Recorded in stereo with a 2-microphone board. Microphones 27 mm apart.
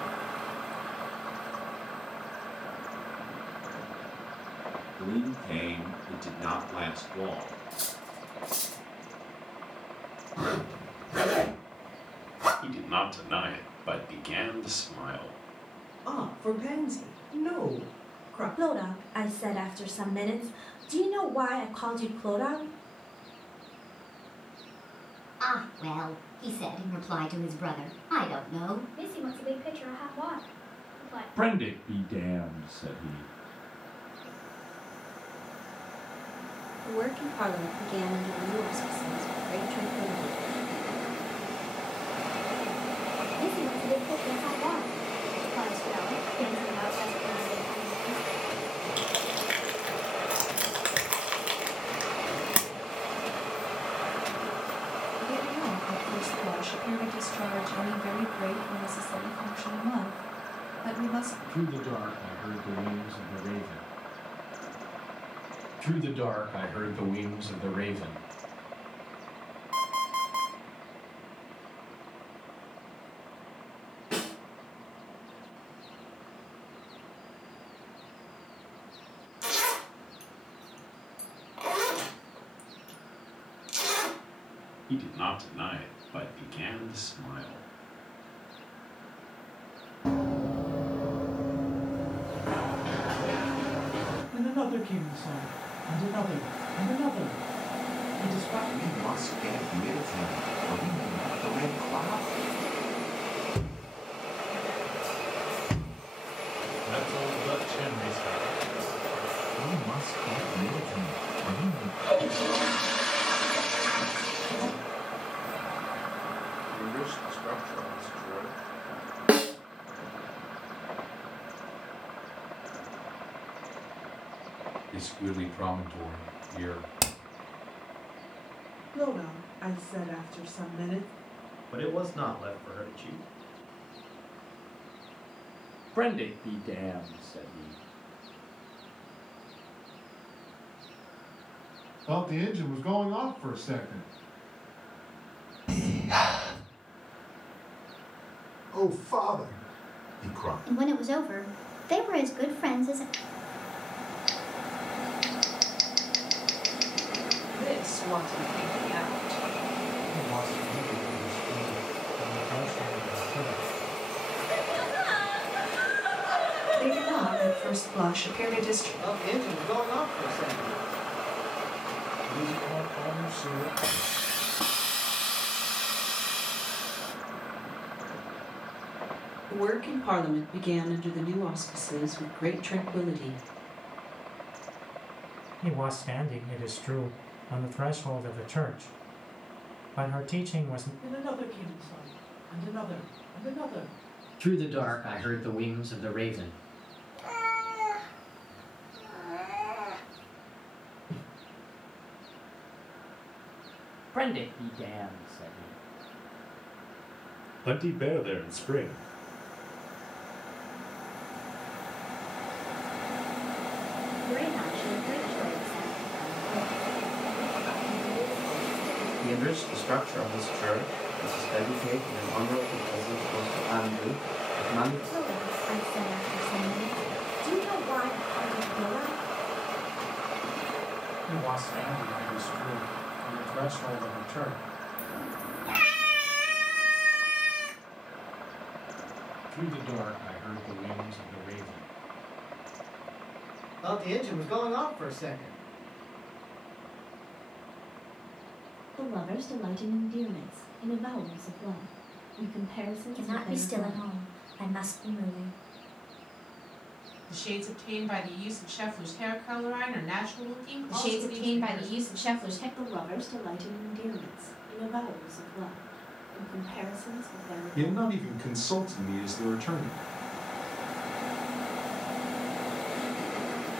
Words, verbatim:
Gloom came, it did not last long. He did not deny it, but began to smile. Ah, for Pansy. No. Clodagh, I said after some minutes. Do you know why I called you Clodagh? Ah, well, he said in reply to his brother. I don't know. Missy wants a big pitcher of hot water. What? Prendick be damned, said he. The work in Parliament began under the new auspices with great tranquility. Missy wants a big pitcher of hot water. Replied Stella, dancing about as it was. Appear to discharge any very great or necessary function in life, but we must... Through the dark I heard the wings of the raven. Through the dark I heard the wings of the raven. He did not deny it, but began to smile. And another king sang, and another, and another. He described we must get rid of him, or we may not the red cloud. That's all Dutch Henry's got. We must get rid of him, or we may the structure of this droid. This goodly promontory here. Clodagh, I said after some minutes. But it was not left for her to choose. Prendick be damned, said he. Thought the engine was going off for a second. Oh, Father, he cried. And when it was over, they were as good friends as... This wasn't thinking out. It wasn't thinking out. They did not, at first blush, appear to discharge... Well, the engine was going off for a second. Music won't call you soon. The work in Parliament began under the new auspices with great tranquility. He was standing, it is true, on the threshold of the church, but her teaching was... And another came in sight, and another, and another. Through the dark I heard the wings of the raven. Prendick be damned, said he. Plenty bear there in spring. He enriched the structure of this church, which is dedicated in honor of the present Apostle Andrew, with money. I said after some minutes. Do you know why I called it Clodagh? He was standing, it is true, on the threshold of the church. Through the dark I heard the wings of the raven. Thought the engine was going off for a second. The lovers delight in endearments, in avowals of love, in comparisons. Cannot be still at home. I must be moving. The shades obtained by the use of Scheffler's hair color line are natural looking. The shades obtained by the use of Scheffler's hair. The lovers delight in endearments, in avowals of love, in comparisons with their. He had not even consulted me as their attorney.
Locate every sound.
5.0 s a man speaking: 20° left (ahead or behind), 1.2 m
7.7 s cutlery clinking: 5° right (ahead or behind), 2.5 m
10.4 s a zipper: 10° left (ahead or behind), 2.5 m
12.6 s a man speaking: 10° right (ahead or behind), 1.2 m
16.1 s a woman speaking: 10° left (ahead or behind), 1.7 m
18.6 s a woman speaking: 30° right (ahead or behind), 1.2 m
25.4 s a woman speaking: 30° left (ahead or behind), 1.2 m
29.0 s a woman speaking: 40° right (ahead or behind), 1.9 m
31.4 s a man speaking: 45° right (ahead or behind), 1.8 m
36.9 s a woman speaking: 15° left (ahead or behind), 1.0 m
43.4 s a woman speaking: 5° left (ahead or behind), 2.5 m
49.0 s crushing: 55° right (ahead or behind), 0.6 m
55.2 s a woman speaking: 15° right (ahead or behind), 1.5 m
61.5 s a man speaking: 45° right (ahead or behind), 1.7 m
65.8 s a man speaking: 15° right (ahead or behind), 2 m
69.7 s an alarm clock: 65° right (ahead or behind), 1.6 m
74.1 s a snare drum: 25° left (ahead or behind), 2.5 m
79.4 s a zipper: 20° right (ahead or behind), 0.8 m
84.9 s a man speaking: 5° right (ahead or behind), 2.0 m
90.0 s running footsteps: 20° left (ahead or behind), 0.7 m; by 94.2 s 30° left (ahead or behind), 2.5 m
94.3 s a woman speaking: 20° left (ahead or behind), 2 m
98.7 s a man speaking: 35° left (ahead or behind), 2 m
103.5 s a thud: 30° left (ahead or behind), 2.5 m
106.8 s a man speaking: 25° right (ahead or behind), 1.5 m
109.6 s a man speaking: 50° right (ahead or behind), 1.5 m
112.0 s a toilet flushing: 20° left (ahead or behind), 0.7 m
116.7 s a man speaking: 20° right (ahead or behind), 1.4 m
119.3 s a snare drum: 70° right (ahead or behind), 0.8 m
124.9 s a man speaking: 30° left (ahead or behind), 2.5 m
127.0 s hammering: 15° right (ahead or behind), 0.6 m
128.9 s a woman speaking: 20° right (ahead or behind), 1.0 m
131.7 s a man speaking: 10° left (ahead or behind), 1.1 m
135.9 s a man speaking: 20° left (ahead or behind), 1.3 m
142.1 s a man speaking: 45° right (ahead or behind), 1.7 m
145.7 s breathing: 25° right (ahead or behind), 1.9 m
148.7 s a man speaking: 25° left (ahead or behind), 2.5 m
150.7 s a woman speaking: 15° right (ahead or behind), 0.9 m
153.1 s scissors: 20° right (ahead or behind), 0.6 m
157.5 s a woman speaking: 25° right (ahead or behind), 1.3 m
160.1 s a man speaking: 20° left (ahead or behind), 3 m
164.5 s laughter: 25° left (ahead or behind), 0.9 m
166.7 s a woman speaking: 25° right (ahead or behind), 1.8 m
169.0 s a man speaking: 15° left (ahead or behind), 2.5 m
172.3 s a man speaking: 25° left (ahead or behind), 1.0 m
173.8 s a hiss: 20° left (ahead or behind), 0.7 m
179.5 s a woman speaking: centre (ahead or behind), 1.3 m
185.6 s a man speaking: 5° right (ahead or behind), 1.3 m
191.0 s a woman speaking: 5° left (ahead or behind), 1.3 m
194.4 s a man speaking: 30° left (ahead or behind), 2 m
197.1 s a cat meowing: 15° right (ahead or behind), 0.8 m
201.1 s footsteps: 40° left (ahead or behind), 2 m
204.1 s a man speaking: 10° right (ahead or behind), 1.4 m
207.7 s a man speaking: 25° left (ahead or behind), 1.8 m
214.2 s a woman speaking: 20° left (ahead or behind), 2.5 m
219.2 s a man speaking: 10° right (ahead or behind), 2.5 m
225.1 s a woman speaking: 25° left (ahead or behind), 1.1 m
231.3 s a man speaking: 10° left (ahead or behind), 1.5 m
235.0 s a cat meowing: 80° right, 1.0 m
239.5 s a man speaking: 30° right (ahead or behind), 1.4 m
243.8 s a man speaking: 20° left (ahead or behind), 2.5 m
249.0 s a woman speaking: 40° right (ahead or behind), 1.4 m
253.2 s a woman speaking: 30° right (ahead or behind), 1.1 m
257.3 s a woman speaking: 5° right (ahead or behind), 2.5 m
260.9 s a woman speaking: 35° right (ahead or behind), 1.3 m
262.8 s a woman speaking: 10° left (ahead or behind), 2.5 m
267.8 s a man speaking: 10° left (ahead or behind), 2 m